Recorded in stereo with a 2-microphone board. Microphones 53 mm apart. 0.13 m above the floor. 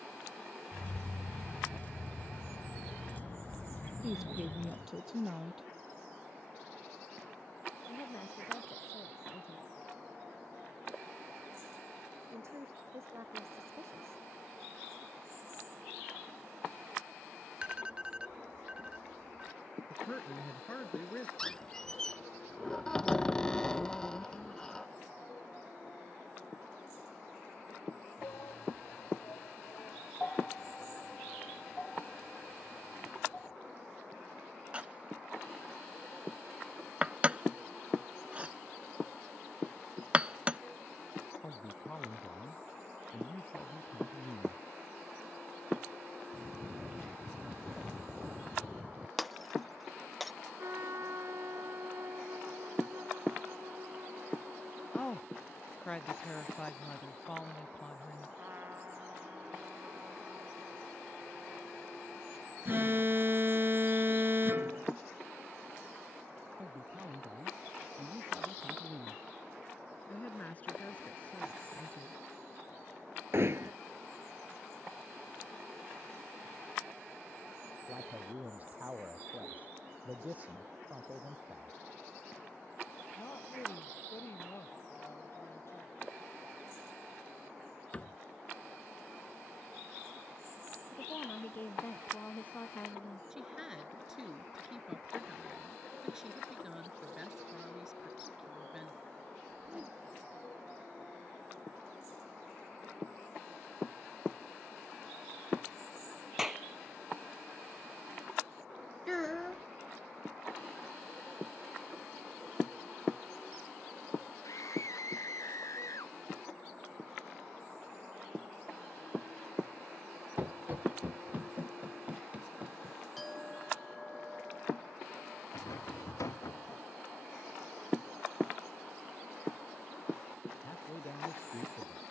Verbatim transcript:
Please pull me up till tonight. I have nice because that's so exciting. In truth, this lack is suspicious. The curtain had hardly risen. I'll be calling Dawn, and you shall be counting me. Oh, cried the terrified mother, falling upon her knee. I'll be calling Dawn, and you shall be counting me. The headmaster does get so excited. Like a ruined tower of flesh, the Gibsons crumpled and fell. Not really good enough, Rosita. To the former he gave vent to all his sarcasm. She had, too, to keep up her diary, which she had begun for Bess Farley's particular benefit. Halfway down the street, the bus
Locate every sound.
0.7 s keys jangling: 35° left (ahead or behind)
4.0 s a woman speaking: 10° right (ahead or behind)
7.9 s a woman speaking: 50° left (ahead or behind)
12.3 s a woman speaking: 55° right (ahead or behind)
17.6 s an alarm: 20° right (ahead or behind)
19.9 s a man speaking: 25° left (ahead or behind)
21.4 s a squeak: 10° left (ahead or behind)
28.2 s a shout: 75° left (ahead or behind)
30.2 s a bell: 20° left (ahead or behind)
34.7 s cutlery clinking: 25° right (ahead or behind)
41.4 s a man speaking: 25° left (ahead or behind)
46.3 s snoring: 25° right (ahead or behind)
49.2 s breaking glass: centre (ahead or behind)
50.6 s a trumpet: 60° right (ahead or behind)
54.9 s a woman speaking: 15° left (ahead or behind)
58.4 s a trumpet: 40° right (ahead or behind)
62.6 s an alarm: 40° right (ahead or behind)
66.6 s a man speaking: 35° right (ahead or behind)
70.1 s a woman speaking: 30° left (ahead or behind)
73.3 s hammering: 55° right (ahead or behind)
77.9 s a man speaking: 30° right (ahead or behind)
83.2 s a woman speaking: 55° left (ahead or behind)
87.9 s a cupboard door: 25° left (ahead or behind)
90.9 s a woman speaking: 35° left (ahead or behind)
93.3 s a woman speaking: 10° right (ahead or behind)
99.5 s a whoosh: 25° right (ahead or behind)
106.4 s a clap: 10° right (ahead or behind)
109.1 s a child speaking: 5° left (ahead or behind)
114.4 s a scream: 80° left
120.4 s running footsteps: 40° right (ahead or behind); by 123.0 s 25° right (ahead or behind)
123.2 s a clink: 5° left (ahead or behind)
125.5 s a rattle: 80° left
130.6 s a man speaking: 40° left (ahead or behind)